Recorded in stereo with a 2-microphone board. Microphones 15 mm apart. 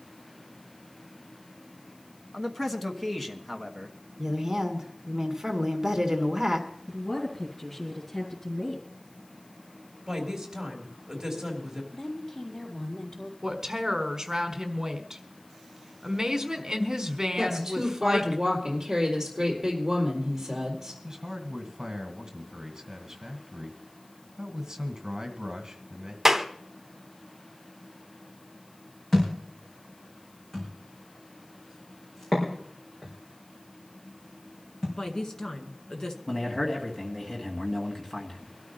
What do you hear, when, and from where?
2.3 s a man speaking: 15° left (ahead or behind), 1.4 m
4.2 s a woman speaking: 20° right (ahead or behind), 1.8 m
6.9 s a woman speaking: 20° left (ahead or behind), 2.5 m
10.1 s a woman speaking: 25° right (ahead or behind), 3.5 m
11.9 s a woman speaking: 60° left (ahead or behind), 4 m
13.4 s a woman speaking: 30° right (ahead or behind), 1.4 m
17.4 s a woman speaking: 15° right (ahead or behind), 4 m
21.0 s a man speaking: 35° right (ahead or behind), 1.6 m
26.2 s a clap: 15° right (ahead or behind), 0.9 m
29.1 s a thud: 30° left (ahead or behind), 5 m
35.0 s a woman speaking: 45° left (ahead or behind), 1.8 m
36.3 s a man speaking: 30° left (ahead or behind), 1.7 m